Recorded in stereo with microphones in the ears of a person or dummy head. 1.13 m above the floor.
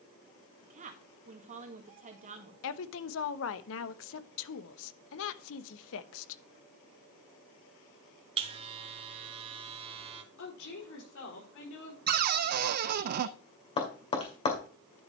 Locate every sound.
0.6 s a woman speaking: 35° right (ahead or behind), 1.7 m
2.6 s a woman speaking: 70° left (ahead or behind), 1.0 m
8.4 s a buzzer: 35° right (ahead or behind), 1.6 m
10.4 s a woman speaking: 75° left (ahead or behind), 4.5 m
12.1 s a cupboard door: 50° right (ahead or behind), 0.6 m
13.8 s tapping: 30° left (ahead or behind), 1.8 m